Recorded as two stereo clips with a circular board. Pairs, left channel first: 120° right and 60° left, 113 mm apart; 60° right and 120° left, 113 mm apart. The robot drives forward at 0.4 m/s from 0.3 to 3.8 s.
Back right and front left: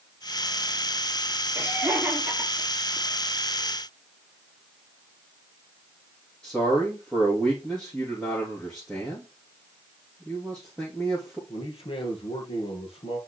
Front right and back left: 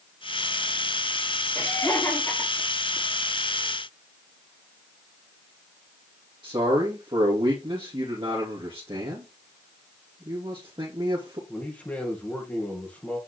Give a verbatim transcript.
Sorry for a weakness you do not understand? You must think me a fool. When each man is working on the small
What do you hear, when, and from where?
1.6 s laughter: 5° right, 1.9 m; by 3.0 s 10° right, 1.5 m
6.4 s a man speaking: 160° left, 3.5 m
11.5 s a man speaking: 135° right, 2.5 m